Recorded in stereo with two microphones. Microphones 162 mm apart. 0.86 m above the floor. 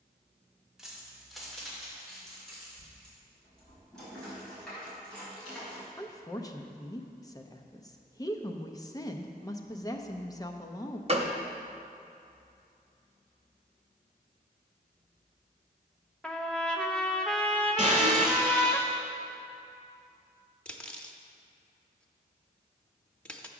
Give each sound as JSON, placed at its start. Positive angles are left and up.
{"t": 0.8, "sound": "keys jangling", "side_deg": -5, "distance_m": 1.4}
{"t": 6.0, "sound": "a woman speaking", "side_deg": 20, "distance_m": 0.6}
{"t": 11.1, "sound": "a gunshot", "side_deg": -40, "distance_m": 0.8}
{"t": 16.2, "sound": "a trumpet", "side_deg": 5, "distance_m": 0.6}
{"t": 17.8, "sound": "breaking glass", "side_deg": -45, "distance_m": 2.5}
{"t": 20.6, "sound": "cutlery clinking", "side_deg": 5, "distance_m": 0.6}